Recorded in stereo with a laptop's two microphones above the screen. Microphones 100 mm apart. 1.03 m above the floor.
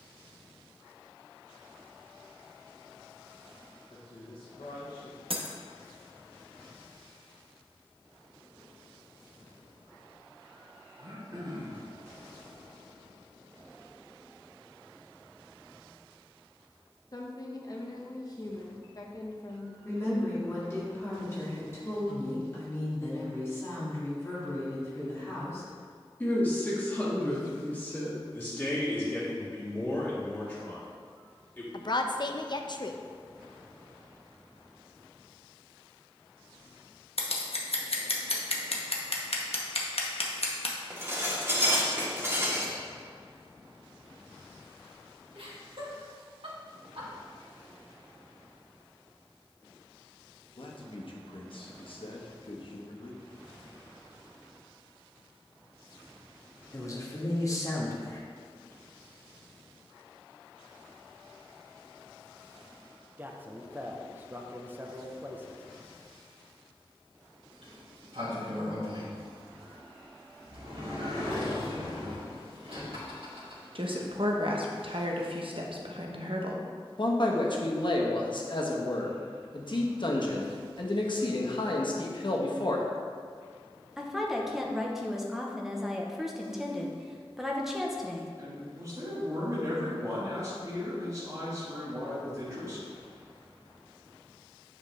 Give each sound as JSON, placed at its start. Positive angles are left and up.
{"t": 3.9, "sound": "a man speaking", "side_deg": 55, "distance_m": 1.2}
{"t": 5.3, "sound": "breaking glass", "side_deg": -65, "distance_m": 0.6}
{"t": 11.0, "sound": "throat clearing", "side_deg": -45, "distance_m": 1.4}
{"t": 17.1, "sound": "a woman speaking", "side_deg": 40, "distance_m": 1.0}
{"t": 19.9, "sound": "a woman speaking", "side_deg": 25, "distance_m": 1.8}
{"t": 26.2, "sound": "a woman speaking", "side_deg": 20, "distance_m": 1.5}
{"t": 28.3, "sound": "a man speaking", "side_deg": 15, "distance_m": 1.8}
{"t": 31.7, "sound": "a woman speaking", "side_deg": 50, "distance_m": 0.6}
{"t": 37.2, "sound": "scissors", "side_deg": 80, "distance_m": 0.9}
{"t": 40.9, "sound": "dishes clattering", "side_deg": -25, "distance_m": 1.6}
{"t": 45.4, "sound": "laughter", "side_deg": -65, "distance_m": 1.8}
{"t": 50.6, "sound": "a man speaking", "side_deg": 60, "distance_m": 1.1}
{"t": 56.7, "sound": "a man speaking", "side_deg": 35, "distance_m": 1.5}
{"t": 63.2, "sound": "a man speaking", "side_deg": -20, "distance_m": 0.7}
{"t": 67.5, "sound": "a sliding door", "side_deg": -85, "distance_m": 2.5}
{"t": 73.8, "sound": "a woman speaking", "side_deg": -60, "distance_m": 0.9}
{"t": 77.0, "sound": "a man speaking", "side_deg": 50, "distance_m": 1.1}
{"t": 84.0, "sound": "a woman speaking", "side_deg": -5, "distance_m": 0.7}
{"t": 88.4, "sound": "a man speaking", "side_deg": -30, "distance_m": 1.3}